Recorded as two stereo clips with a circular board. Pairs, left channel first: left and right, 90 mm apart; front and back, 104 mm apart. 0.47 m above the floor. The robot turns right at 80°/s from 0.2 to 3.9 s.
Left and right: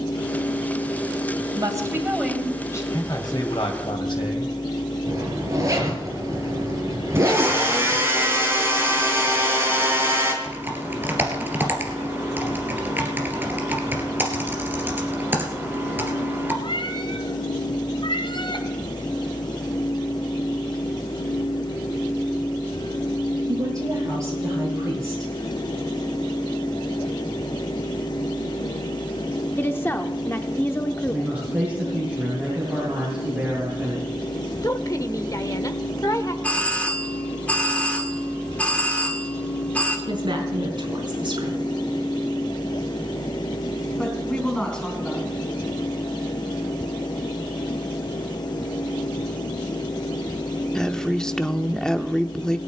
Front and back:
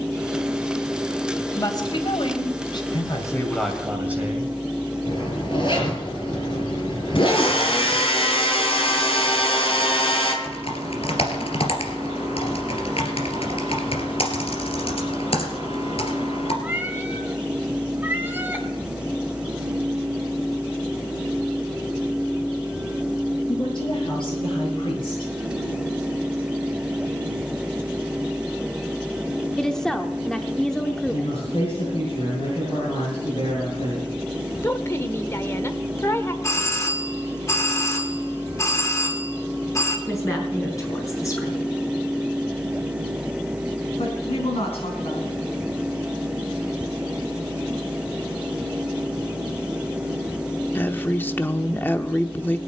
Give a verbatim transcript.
Must be going. Can't I say what I've got to say? He went to the house of the high priest. It is so, and I can easily prove it. We must face the future and make up our minds to bear our fate. Don't pity me, Diana, for I have... Miss Matthew towards the screen. But we will not talk about it. Every stone, every blade,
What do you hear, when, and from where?
1.6 s a woman speaking: 60° right, 3 m; by 2.8 s 40° left, 3 m
2.9 s a man speaking: 25° left, 2.5 m; by 4.5 s 105° left, 2.5 m
5.1 s a zipper: 35° right, 4 m
7.2 s a blender: 25° right, 4 m
10.4 s typing on a keyboard: 20° right, 2.5 m
16.6 s a cat meowing: 110° left, 1.8 m
23.5 s a woman speaking: 35° right, 9.5 m
29.6 s a woman speaking: 75° left, 0.7 m
31.1 s a man speaking: 20° right, 7 m
34.6 s a woman speaking: 55° left, 1.3 m
36.4 s a doorbell: 30° left, 2 m
40.1 s a woman speaking: 55° right, 5.5 m
44.0 s a woman speaking: 10° left, 4.5 m
50.8 s a woman speaking: 20° left, 0.7 m